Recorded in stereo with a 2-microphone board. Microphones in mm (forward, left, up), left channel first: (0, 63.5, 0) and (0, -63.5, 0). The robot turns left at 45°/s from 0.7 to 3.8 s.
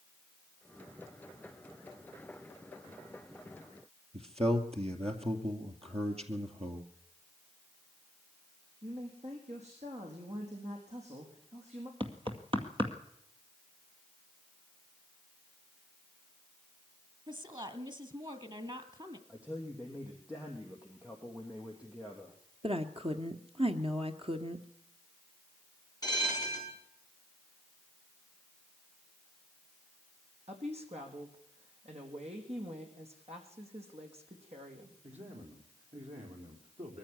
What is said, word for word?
He felt the ineffable encouragement of hope. You may thank your stars you weren't in that tussle, else you might... Priscilla and Missus Morgan are not coming. I tell you, they made a dandy-looking couple when they went together. But I couldn't. I know I couldn't. Up he scrabbled, and away he went as fast as his legs could carry him. Examine them. Examine them. Little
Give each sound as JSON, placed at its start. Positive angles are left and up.
{"t": 4.1, "sound": "a man speaking", "side_deg": -55, "distance_m": 2.0}
{"t": 8.8, "sound": "a man speaking", "side_deg": -60, "distance_m": 5.0}
{"t": 12.0, "sound": "knocking", "side_deg": -45, "distance_m": 2.0}
{"t": 17.3, "sound": "a woman speaking", "side_deg": -40, "distance_m": 1.8}
{"t": 19.3, "sound": "a man speaking", "side_deg": -10, "distance_m": 3.0}
{"t": 22.6, "sound": "a woman speaking", "side_deg": -50, "distance_m": 1.7}
{"t": 26.0, "sound": "a bell", "side_deg": 30, "distance_m": 4.5}
{"t": 30.5, "sound": "a woman speaking", "side_deg": -55, "distance_m": 4.0}
{"t": 35.0, "sound": "a man speaking", "side_deg": -65, "distance_m": 4.5}